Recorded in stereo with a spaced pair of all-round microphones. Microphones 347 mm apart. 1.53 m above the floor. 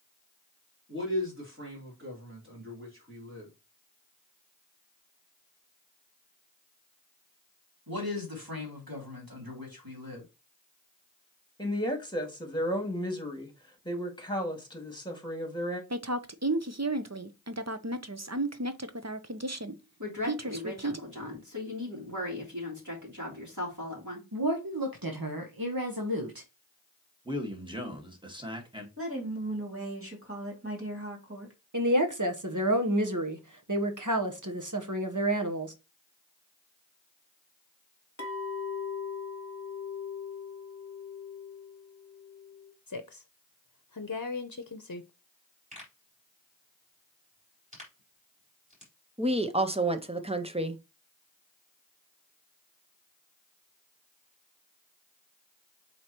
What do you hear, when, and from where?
0.9 s a man speaking: 35° right (ahead or behind), 3.5 m
7.9 s a man speaking: 80° right, 3 m
11.6 s a woman speaking: 15° left (ahead or behind), 1.9 m
15.9 s a woman speaking: 50° right (ahead or behind), 0.7 m
20.0 s a woman speaking: 60° right (ahead or behind), 3 m
24.3 s a woman speaking: 80° right, 1.1 m
27.2 s a man speaking: 15° right (ahead or behind), 1.6 m
29.0 s a woman speaking: 40° right (ahead or behind), 2.5 m
31.7 s a woman speaking: 60° right (ahead or behind), 1.1 m
38.2 s a clink: 40° left (ahead or behind), 1.2 m
42.9 s a woman speaking: 60° left (ahead or behind), 0.7 m
45.7 s a pop: 20° right (ahead or behind), 4.5 m
49.2 s a woman speaking: 20° right (ahead or behind), 0.5 m